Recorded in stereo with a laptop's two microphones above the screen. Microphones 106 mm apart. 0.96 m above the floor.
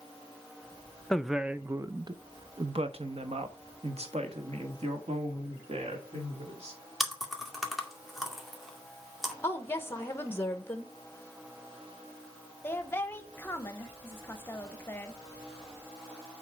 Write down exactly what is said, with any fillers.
Very good. Button them up in spite of me with your own bare fingers. Oh, yes, I have observed them. They are very common, Missus Costello declared.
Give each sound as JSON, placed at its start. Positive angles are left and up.
{"t": 1.1, "sound": "a woman speaking", "side_deg": 5, "distance_m": 0.6}
{"t": 7.0, "sound": "chewing", "side_deg": 0, "distance_m": 2.0}
{"t": 9.4, "sound": "a woman speaking", "side_deg": 20, "distance_m": 0.9}
{"t": 12.6, "sound": "a woman speaking", "side_deg": 20, "distance_m": 0.8}